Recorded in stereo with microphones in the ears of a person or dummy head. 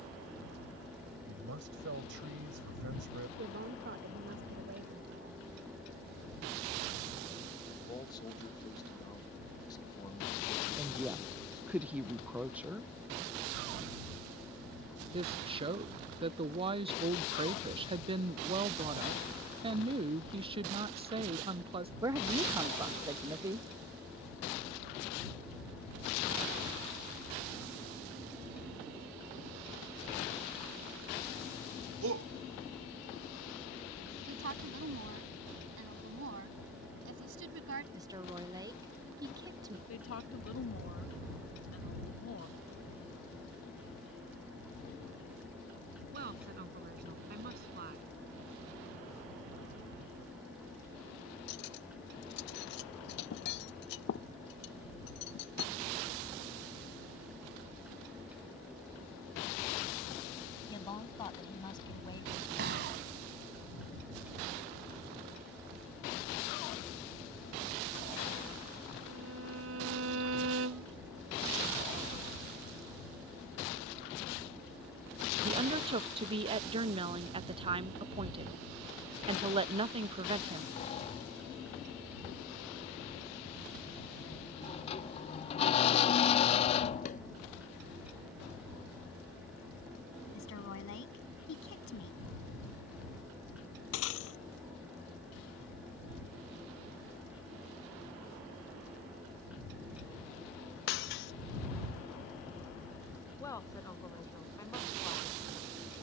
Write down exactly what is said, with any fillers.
You must fell trees for fence rail. Old soldier close to mouth. And yeah, could he reproach her? It showed that the wise old crayfish had been well brought up and knew he should not say unpleasant. Where have you come from, said Timothy? Look! He talked a little more, and a little more, as he stood regarding Mister Roylake. He kicked me. They talked a little more, and a little more. Well, said Uncle Reginald, I must fly. He had long thought that he must be away from me. He undertook to be at Durnmelling at the time appointed, and to let nothing prevent him. Mister Roylake, he kicked me. Well, said Uncle Reginald, I must fly.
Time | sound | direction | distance
1.3 | a man speaking | 70° right (ahead or behind) | ?
3.4 | a woman speaking | 45° right (ahead or behind) | ?
7.8 | a man speaking | 25° left (ahead or behind) | ?
10.8 | a woman speaking | 5° right (ahead or behind) | ?
15.1 | a woman speaking | 30° right (ahead or behind) | ?
22.0 | a woman speaking | 20° right (ahead or behind) | ?
32.0 | a shout | 90° right | ?
34.3 | a woman speaking | 80° right | ?
37.9 | a woman speaking | 15° right (ahead or behind) | ?
39.9 | a woman speaking | 80° left | ?
46.1 | a woman speaking | 55° right (ahead or behind) | ?
51.5 | cutlery clinking | 55° left (ahead or behind) | ?
60.7 | a woman speaking | 25° left (ahead or behind) | ?
62.6 | a door slam | 60° right (ahead or behind) | ?
69.1 | a violin | 80° right | ?
75.4 | a woman speaking | 30° right (ahead or behind) | ?
80.8 | a sliding door | 35° left (ahead or behind) | ?
87.0 | a pop | 45° left (ahead or behind) | ?
90.3 | a woman speaking | 75° left (ahead or behind) | ?
93.9 | breaking glass | 80° left | ?
100.9 | breaking glass | 60° left (ahead or behind) | ?
103.4 | a woman speaking | 20° left (ahead or behind) | ?